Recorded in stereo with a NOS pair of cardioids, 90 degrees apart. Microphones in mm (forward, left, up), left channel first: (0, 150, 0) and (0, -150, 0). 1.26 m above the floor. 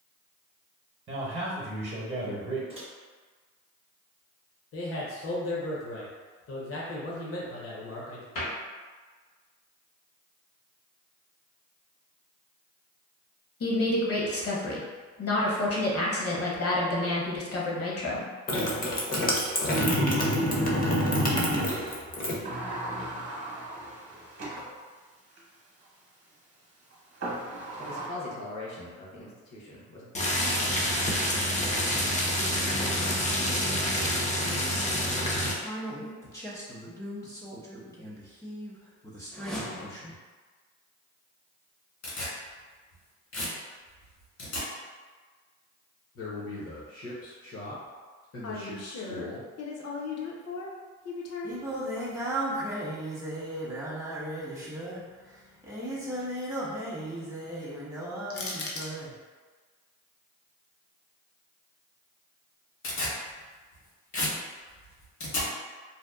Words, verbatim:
Now half of you shall gather grape. They had sold their birthright, though exactly what he meant by that remark it... He had made a great discovery, not a fortunate accident like that of the man who discovered nitro. His quasi-toleration of the institution was... Finally, the chest of the doomed soldier began to heave with a strange motion. There will be the ship's shop and the Are ship's you sure school. It is all you do it for? He returned. People think I'm crazy, but I'm not really sure. And it's a little hazy, even though I'm sure.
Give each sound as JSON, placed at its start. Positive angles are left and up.
{"t": 1.1, "sound": "a man speaking", "azimuth_deg": -40, "distance_m": 0.8}
{"t": 2.7, "sound": "a microwave", "azimuth_deg": -20, "distance_m": 0.7}
{"t": 4.7, "sound": "a man speaking", "azimuth_deg": 45, "distance_m": 0.7}
{"t": 8.3, "sound": "a cupboard door", "azimuth_deg": 70, "distance_m": 1.5}
{"t": 13.6, "sound": "a woman speaking", "azimuth_deg": 50, "distance_m": 0.9}
{"t": 18.5, "sound": "dripping", "azimuth_deg": 30, "distance_m": 0.6}
{"t": 22.4, "sound": "a sliding door", "azimuth_deg": -50, "distance_m": 0.9}
{"t": 27.8, "sound": "a man speaking", "azimuth_deg": 70, "distance_m": 0.9}
{"t": 30.1, "sound": "boiling", "azimuth_deg": 25, "distance_m": 0.5}
{"t": 35.6, "sound": "a man speaking", "azimuth_deg": 10, "distance_m": 0.7}
{"t": 39.3, "sound": "a whoosh", "azimuth_deg": 0, "distance_m": 0.6}
{"t": 42.0, "sound": "tearing paper", "azimuth_deg": 70, "distance_m": 1.6}
{"t": 46.1, "sound": "a man speaking", "azimuth_deg": 50, "distance_m": 0.8}
{"t": 48.4, "sound": "a woman speaking", "azimuth_deg": 55, "distance_m": 0.7}
{"t": 51.4, "sound": "singing", "azimuth_deg": -10, "distance_m": 0.7}
{"t": 58.3, "sound": "crushing", "azimuth_deg": 55, "distance_m": 0.5}
{"t": 62.8, "sound": "tearing paper", "azimuth_deg": 70, "distance_m": 1.2}